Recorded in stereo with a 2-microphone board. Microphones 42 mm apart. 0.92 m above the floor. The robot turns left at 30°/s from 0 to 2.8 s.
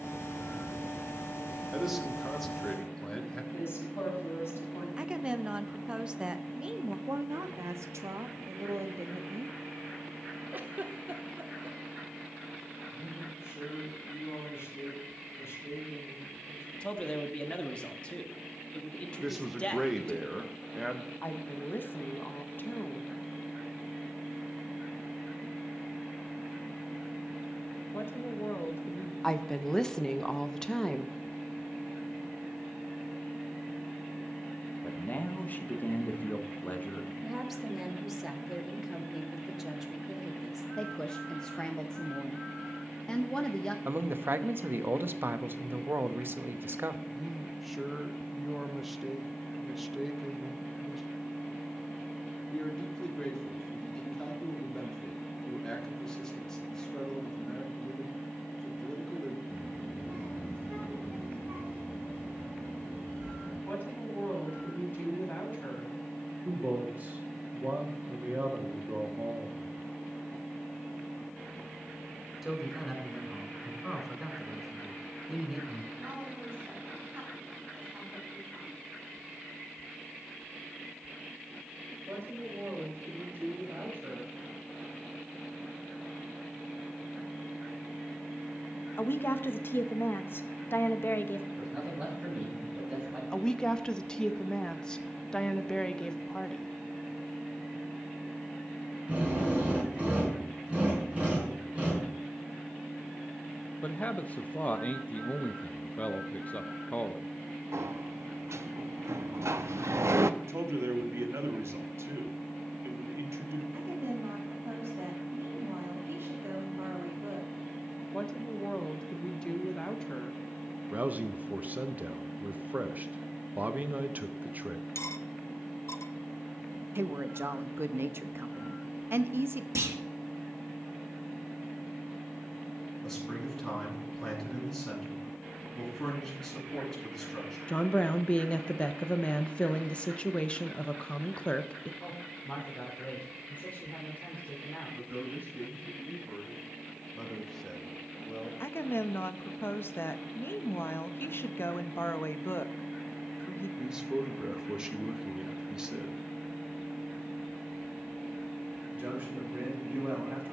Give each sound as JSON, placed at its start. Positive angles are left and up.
{"t": 1.5, "sound": "a man speaking", "azimuth_deg": -160, "distance_m": 1.7}
{"t": 3.5, "sound": "a woman speaking", "side_deg": 60, "distance_m": 5.0}
{"t": 5.0, "sound": "a woman speaking", "side_deg": -15, "distance_m": 0.6}
{"t": 7.1, "sound": "a woman speaking", "side_deg": -75, "distance_m": 1.0}
{"t": 10.5, "sound": "a giggle", "side_deg": -40, "distance_m": 1.0}
{"t": 12.9, "sound": "a man speaking", "side_deg": 65, "distance_m": 6.0}
{"t": 16.7, "sound": "a man speaking", "side_deg": 25, "distance_m": 1.3}
{"t": 19.2, "sound": "a man speaking", "side_deg": -5, "distance_m": 0.9}
{"t": 21.2, "sound": "a woman speaking", "side_deg": 50, "distance_m": 0.9}
{"t": 27.9, "sound": "a woman speaking", "side_deg": 55, "distance_m": 1.0}
{"t": 29.2, "sound": "a woman speaking", "side_deg": 15, "distance_m": 0.6}
{"t": 34.8, "sound": "a man speaking", "side_deg": 40, "distance_m": 1.0}
{"t": 37.2, "sound": "a woman speaking", "side_deg": -5, "distance_m": 1.7}
{"t": 40.8, "sound": "a woman speaking", "side_deg": 20, "distance_m": 0.6}
{"t": 43.9, "sound": "a man speaking", "side_deg": -50, "distance_m": 0.8}
{"t": 47.1, "sound": "a man speaking", "side_deg": 0, "distance_m": 0.7}
{"t": 52.5, "sound": "a man speaking", "side_deg": 15, "distance_m": 2.0}
{"t": 59.5, "sound": "a child speaking", "side_deg": -30, "distance_m": 6.0}
{"t": 63.6, "sound": "a woman speaking", "side_deg": 40, "distance_m": 5.5}
{"t": 66.5, "sound": "a man speaking", "side_deg": -35, "distance_m": 1.4}
{"t": 72.4, "sound": "a man speaking", "side_deg": -5, "distance_m": 3.5}
{"t": 76.0, "sound": "a woman speaking", "side_deg": -30, "distance_m": 6.5}
{"t": 82.1, "sound": "a woman speaking", "side_deg": -55, "distance_m": 4.0}
{"t": 89.0, "sound": "a woman speaking", "side_deg": 55, "distance_m": 0.9}
{"t": 91.5, "sound": "a man speaking", "side_deg": -25, "distance_m": 5.5}
{"t": 93.3, "sound": "a woman speaking", "side_deg": 20, "distance_m": 0.7}
{"t": 99.1, "sound": "a drill", "side_deg": -25, "distance_m": 5.0}
{"t": 103.8, "sound": "a man speaking", "side_deg": 35, "distance_m": 0.5}
{"t": 107.7, "sound": "a sliding door", "side_deg": -80, "distance_m": 0.6}
{"t": 110.4, "sound": "a man speaking", "side_deg": -70, "distance_m": 1.5}
{"t": 113.7, "sound": "a woman speaking", "side_deg": -60, "distance_m": 1.4}
{"t": 118.1, "sound": "a woman speaking", "side_deg": 20, "distance_m": 0.8}
{"t": 120.9, "sound": "a man speaking", "side_deg": -35, "distance_m": 0.8}
{"t": 125.0, "sound": "cutlery clinking", "side_deg": 75, "distance_m": 0.6}
{"t": 127.0, "sound": "a woman speaking", "side_deg": -55, "distance_m": 0.7}
{"t": 129.8, "sound": "a clunk", "side_deg": -75, "distance_m": 1.7}
{"t": 133.0, "sound": "a man speaking", "side_deg": 10, "distance_m": 5.5}
{"t": 137.7, "sound": "a woman speaking", "side_deg": 30, "distance_m": 0.6}
{"t": 142.0, "sound": "a man speaking", "side_deg": 35, "distance_m": 2.5}
{"t": 144.9, "sound": "a man speaking", "side_deg": -40, "distance_m": 6.0}
{"t": 147.1, "sound": "a man speaking", "side_deg": 10, "distance_m": 1.5}
{"t": 148.6, "sound": "a woman speaking", "side_deg": 55, "distance_m": 0.7}
{"t": 153.8, "sound": "a man speaking", "side_deg": -15, "distance_m": 1.3}
{"t": 158.9, "sound": "a man speaking", "side_deg": -30, "distance_m": 4.5}